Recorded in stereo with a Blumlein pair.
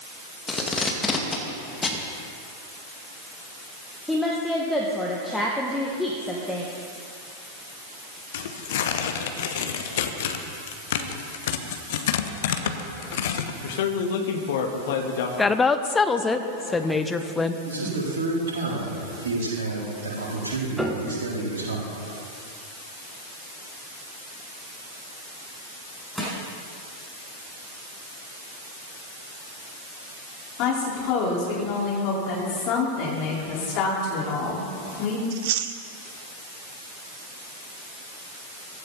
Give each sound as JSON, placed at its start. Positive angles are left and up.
{"t": 0.5, "sound": "tape being pulled", "azimuth_deg": 15, "distance_m": 2.0}
{"t": 4.1, "sound": "a woman speaking", "azimuth_deg": 5, "distance_m": 1.9}
{"t": 8.3, "sound": "tearing paper", "azimuth_deg": 60, "distance_m": 1.1}
{"t": 13.6, "sound": "a man speaking", "azimuth_deg": 55, "distance_m": 1.9}
{"t": 15.4, "sound": "a woman speaking", "azimuth_deg": 15, "distance_m": 1.0}
{"t": 17.6, "sound": "a man speaking", "azimuth_deg": -65, "distance_m": 4.0}
{"t": 20.8, "sound": "a piano", "azimuth_deg": -5, "distance_m": 1.6}
{"t": 26.2, "sound": "crushing", "azimuth_deg": 0, "distance_m": 5.0}
{"t": 30.6, "sound": "a woman speaking", "azimuth_deg": 40, "distance_m": 4.5}
{"t": 35.3, "sound": "chewing", "azimuth_deg": -55, "distance_m": 0.8}